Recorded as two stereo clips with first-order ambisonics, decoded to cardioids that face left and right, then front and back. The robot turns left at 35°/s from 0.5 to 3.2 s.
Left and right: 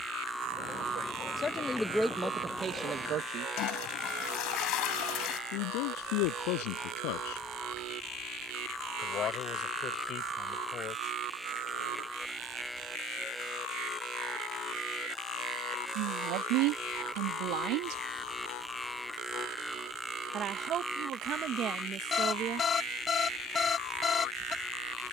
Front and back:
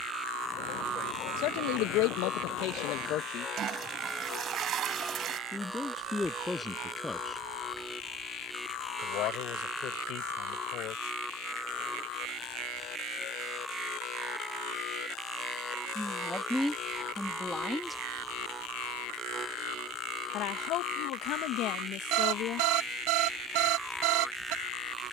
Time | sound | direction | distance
1.4 | a man speaking | 25° left | ?
3.6 | a toilet flushing | 125° left | ?
5.5 | a man speaking | 80° left | ?
9.0 | a man speaking | 35° left | ?
15.9 | a woman speaking | 90° right | ?
20.3 | a woman speaking | 35° right | ?
22.1 | an alarm | 160° left | ?